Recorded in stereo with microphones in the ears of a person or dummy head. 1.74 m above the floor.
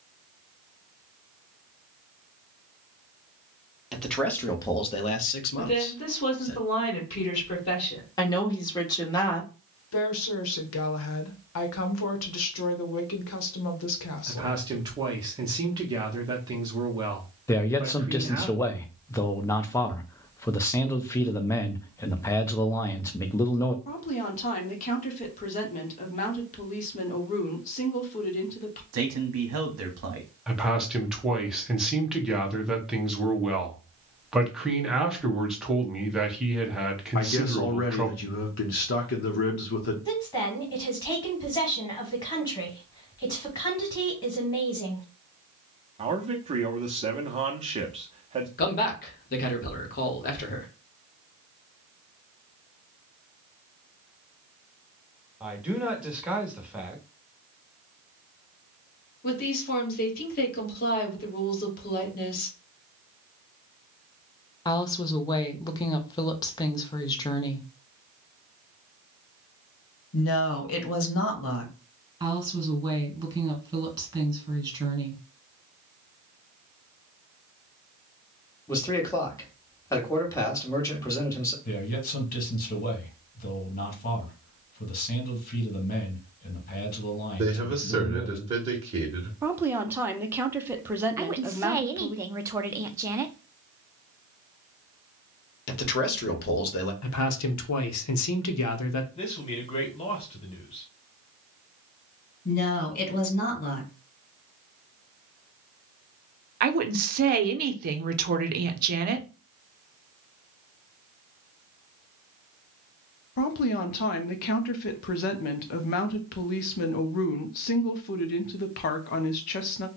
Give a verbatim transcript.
At the terrestrial poles, they last six months. Then this wasn't So the line in Peter's profession. I know he's rich in that. Fair sir, said Galahad, I come for to destroy the wicked custom of this I castle. passed him twice, and seemed to gather that things were well. They are yet But some Queen distance Anne- away, though not far, for the sandaled feet of the men and the pads of the lions make little noise. Promptly on time, the counterfeit presentment of mounted policeman O'Roon single-footed into the... Satan beheld their plight. I passed him twice, and seemed to gather that things were well. But Crean afterwards told me that he had had I guess considerable already trouble. that you have been stuck in the ribs with a... Since then, it has taken possession of the country. Its fecundity is amazing. Our victory over the seven Han ships had... Come back, the caterpillar called after her. I do not disguise the fact. With these forms, they think they comply with the rules of politeness. Alice was away, looking up Philip's things for his journey. No, it was not luck. Alice was away, looking up Philip's things for his journey. It was three o'clock. At a quarter past, a merchant presented himself. They are yet some distance away, though not far, for the sandaled feet of the men and the pads of the lions. They have asserted and vindicated. Promptly on time, the counterfeit presentment I wouldn't of say anything, poli- retorted Aunt Janet. At the terrestrial poles, they let... I passed him twice, and seemed to gather that... This will be a great loss to the news. No, it was not luck. I wouldn't say anything, retorted Aunt Janet. Promptly on time, the counterfeit presentment of mounted policeman O'Roon single-footed into the park on his chestnut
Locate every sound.
3.9 s a man speaking: centre (ahead or behind), 0.9 m; by 6.6 s 80° left, 1.0 m
5.6 s a woman speaking: 40° left (ahead or behind), 1.4 m
8.2 s a woman speaking: 20° left (ahead or behind), 1.1 m
9.9 s a woman speaking: 70° left (ahead or behind), 0.8 m
14.3 s a man speaking: 20° right (ahead or behind), 0.8 m
17.5 s a man speaking: 15° left (ahead or behind), 0.5 m
23.9 s a woman speaking: 40° left (ahead or behind), 1.1 m
28.9 s a man speaking: 70° right (ahead or behind), 1.0 m
30.5 s a man speaking: 5° right (ahead or behind), 0.7 m
37.1 s a man speaking: 45° left (ahead or behind), 0.8 m
40.0 s a woman speaking: 20° left (ahead or behind), 1.3 m
46.0 s a man speaking: 30° right (ahead or behind), 0.7 m
48.6 s a man speaking: 45° left (ahead or behind), 1.0 m
55.4 s a man speaking: 10° right (ahead or behind), 0.9 m
59.2 s a woman speaking: 50° left (ahead or behind), 1.2 m
64.7 s a woman speaking: 20° left (ahead or behind), 0.6 m
70.1 s a woman speaking: 70° left (ahead or behind), 1.0 m
72.2 s a woman speaking: 15° right (ahead or behind), 1.6 m
78.7 s a man speaking: 15° left (ahead or behind), 1.1 m
81.7 s a man speaking: 45° left (ahead or behind), 1.6 m
87.4 s a man speaking: 30° right (ahead or behind), 0.9 m
89.4 s a woman speaking: 10° right (ahead or behind), 0.6 m
91.2 s a woman speaking: 15° right (ahead or behind), 0.6 m
95.7 s a man speaking: 55° left (ahead or behind), 1.0 m
97.0 s a man speaking: 85° left, 0.7 m
99.2 s a man speaking: 30° left (ahead or behind), 1.2 m
102.5 s a woman speaking: 50° left (ahead or behind), 1.6 m
106.6 s a woman speaking: 45° right (ahead or behind), 0.6 m
113.4 s a woman speaking: 45° left (ahead or behind), 0.5 m